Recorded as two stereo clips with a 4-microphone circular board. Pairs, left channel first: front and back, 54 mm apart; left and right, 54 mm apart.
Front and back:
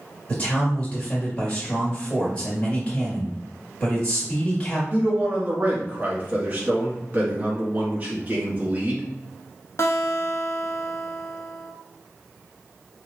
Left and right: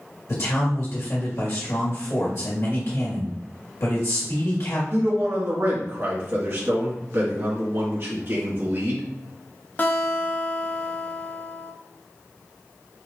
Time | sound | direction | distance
0.3 | a man speaking | 55° left | 1.5 m
4.9 | a man speaking | 125° right | 1.5 m
9.8 | a guitar | 30° left | 0.6 m